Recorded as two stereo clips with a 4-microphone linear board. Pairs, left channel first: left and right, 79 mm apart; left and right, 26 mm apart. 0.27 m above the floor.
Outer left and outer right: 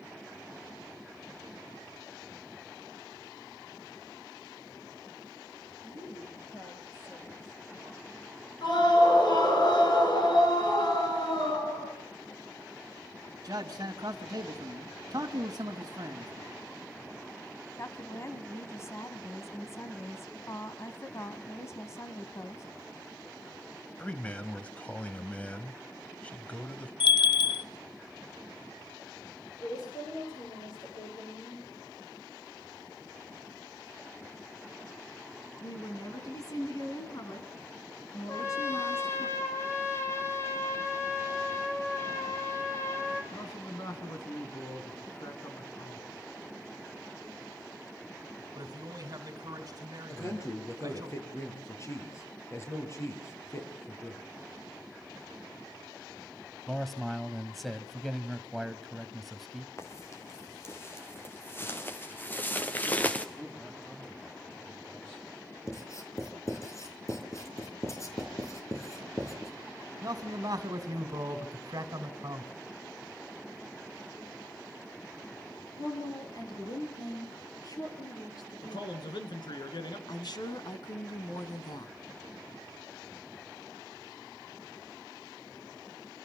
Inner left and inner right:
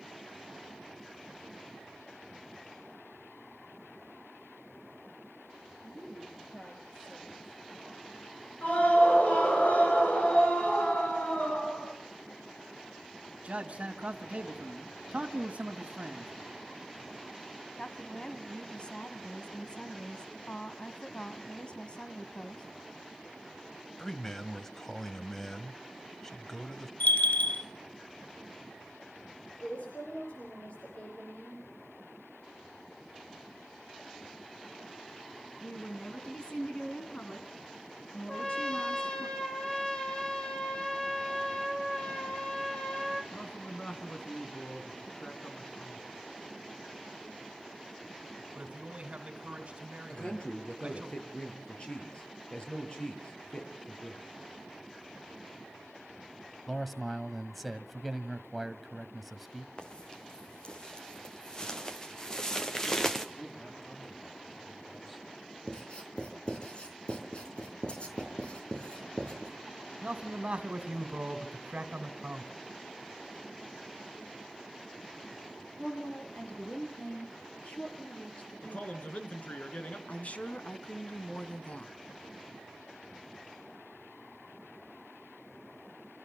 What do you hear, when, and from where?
5.8 s a woman speaking: 35° left (ahead or behind), 6.5 m
8.6 s a scream: 70° left (ahead or behind), 5 m
13.4 s a man speaking: 45° right (ahead or behind), 1.7 m
17.8 s a woman speaking: 40° left (ahead or behind), 1.6 m
24.0 s a man speaking: 20° left (ahead or behind), 1.3 m
27.0 s a bell: 85° left, 0.8 m
29.6 s a woman speaking: 50° left (ahead or behind), 9 m
35.6 s a woman speaking: 50° left (ahead or behind), 3 m
38.3 s a trumpet: 30° left (ahead or behind), 3 m
43.3 s a man speaking: 45° left (ahead or behind), 3 m
48.5 s a man speaking: 50° right (ahead or behind), 2 m
50.1 s a man speaking: 40° left (ahead or behind), 6.5 m
56.7 s a man speaking: centre (ahead or behind), 1.6 m
59.8 s footsteps: 35° left (ahead or behind), 4 m; by 63.3 s 20° left (ahead or behind), 2.5 m
63.4 s a man speaking: 10° left (ahead or behind), 8 m
65.7 s writing: 40° left (ahead or behind), 3.5 m
70.0 s a man speaking: 50° right (ahead or behind), 2 m
75.8 s a woman speaking: 50° left (ahead or behind), 6 m
78.6 s a man speaking: 70° left (ahead or behind), 4 m
80.1 s a woman speaking: 65° left (ahead or behind), 1.9 m